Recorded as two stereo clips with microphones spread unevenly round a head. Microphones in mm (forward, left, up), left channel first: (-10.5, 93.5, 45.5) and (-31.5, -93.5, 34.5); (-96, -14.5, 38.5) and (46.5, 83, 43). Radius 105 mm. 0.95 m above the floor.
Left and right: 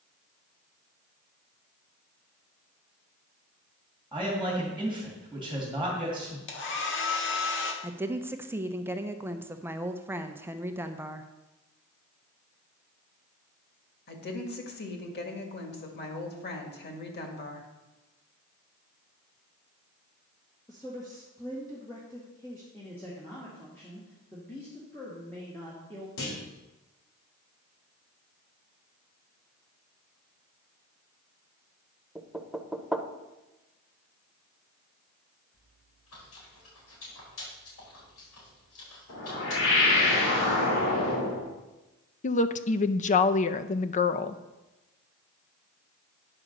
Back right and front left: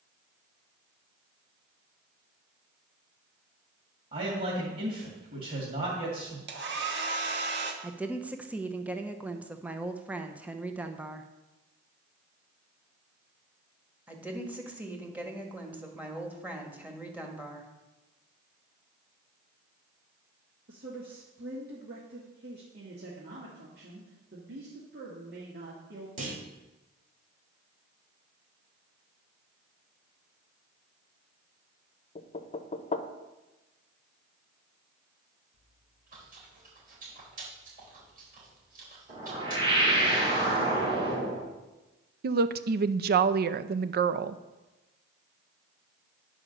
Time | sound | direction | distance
4.1 | a man speaking | 15° right | 2 m
6.5 | a hair dryer | 55° left | 1.4 m
7.8 | a woman speaking | 40° right | 0.6 m
14.1 | a woman speaking | 115° left | 1.9 m
20.7 | a woman speaking | 10° left | 1.6 m
22.7 | a man speaking | 5° left | 2 m
26.2 | a clunk | 80° left | 3.5 m
32.1 | knocking | straight behind | 0.8 m
35.5 | chewing | 75° left | 4.5 m
39.1 | a whoosh | 95° left | 3 m
42.2 | a woman speaking | 40° left | 0.5 m